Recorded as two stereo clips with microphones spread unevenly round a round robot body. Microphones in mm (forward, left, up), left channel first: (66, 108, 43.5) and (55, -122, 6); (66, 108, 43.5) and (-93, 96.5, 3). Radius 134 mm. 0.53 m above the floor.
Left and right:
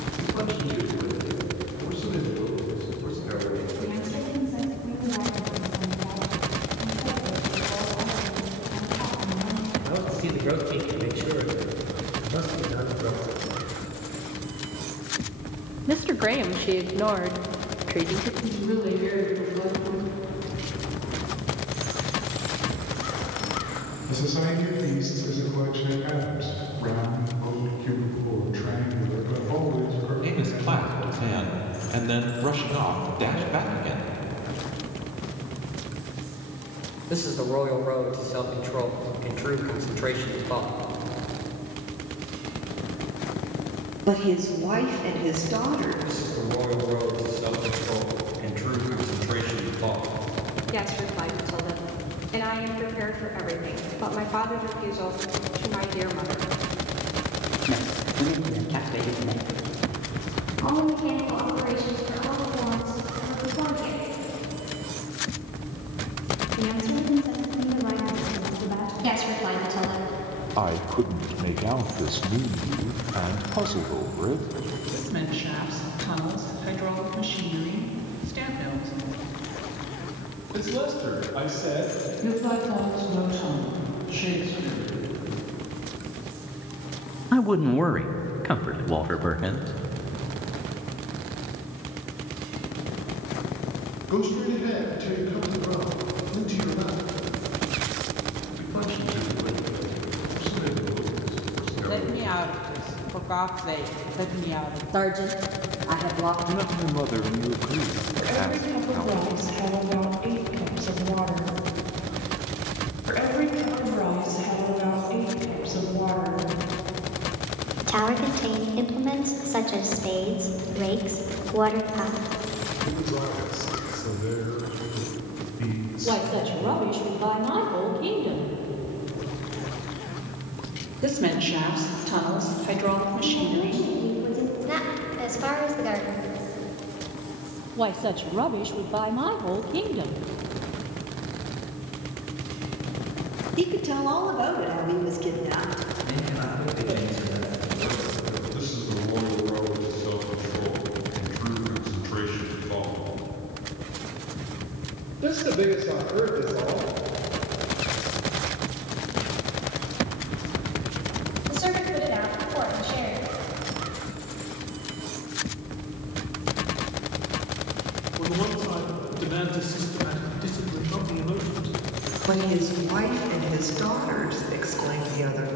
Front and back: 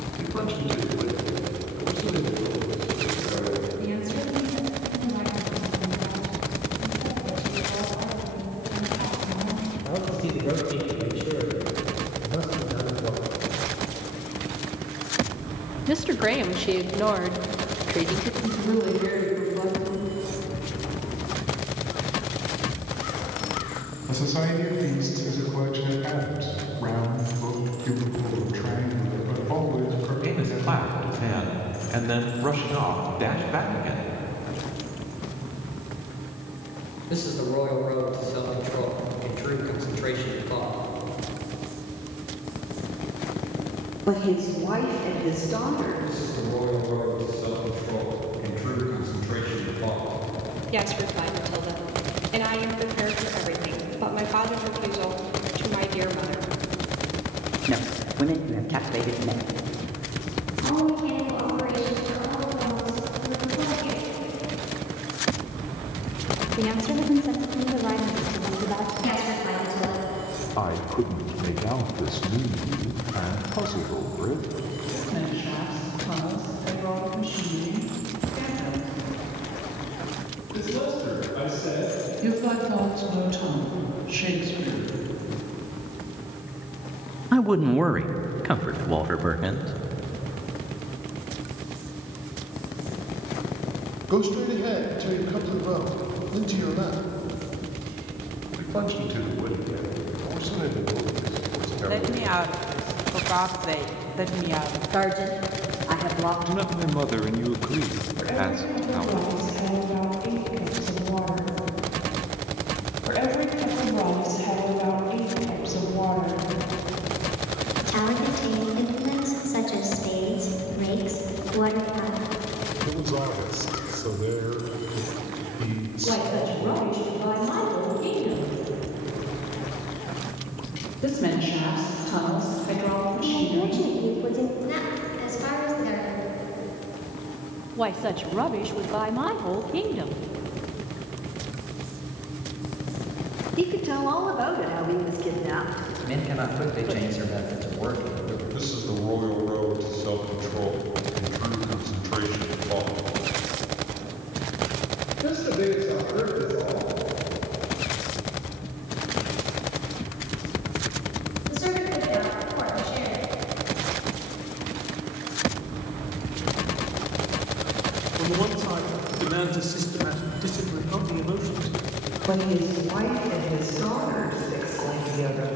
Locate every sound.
0.2 s a man speaking: 95° left, 5 m; by 3.7 s 55° left, 5.5 m
3.8 s a woman speaking: 165° left, 5 m
9.8 s a man speaking: 65° right, 2.5 m
15.9 s a woman speaking: 135° right, 0.7 m
18.4 s a woman speaking: 75° left, 5 m
24.1 s a man speaking: 80° left, 4.5 m
30.2 s a man speaking: 130° right, 1.6 m
37.1 s a man speaking: 5° left, 2.5 m
44.1 s a woman speaking: 80° right, 1.3 m
46.0 s a man speaking: 50° right, 3.5 m
50.7 s a woman speaking: 170° left, 1.6 m
57.7 s a man speaking: 150° left, 1.4 m
60.6 s a woman speaking: 20° left, 5.5 m
66.6 s a woman speaking: 100° left, 1.4 m
69.0 s a woman speaking: 25° right, 4.5 m
70.6 s a man speaking: 65° right, 1.0 m
74.9 s a woman speaking: 80° right, 2.5 m
80.5 s a man speaking: 25° right, 3.5 m
82.2 s a woman speaking: 165° left, 4 m
87.3 s a man speaking: 165° right, 0.7 m
94.1 s a man speaking: 130° left, 3 m
98.6 s a man speaking: 120° left, 3 m
101.9 s a woman speaking: 165° left, 0.9 m
104.9 s a woman speaking: 135° right, 0.9 m
106.5 s a man speaking: 175° left, 0.7 m
108.2 s a woman speaking: 45° right, 3 m
113.1 s a woman speaking: 50° left, 3 m
117.8 s a woman speaking: 20° right, 1.8 m
122.8 s a man speaking: 145° left, 1.6 m
126.0 s a woman speaking: 35° right, 2.0 m
131.0 s a woman speaking: 50° right, 2.5 m
133.2 s a woman speaking: 70° left, 1.6 m
134.6 s a woman speaking: 10° right, 3 m
137.8 s a woman speaking: 120° right, 0.7 m
143.6 s a woman speaking: 120° right, 1.5 m
146.1 s a man speaking: 100° left, 2.5 m
148.5 s a man speaking: 130° left, 3 m
155.2 s a woman speaking: 45° right, 1.6 m
161.5 s a woman speaking: 25° right, 3.5 m
168.2 s a man speaking: 155° left, 1.7 m
172.3 s a woman speaking: 80° right, 2.5 m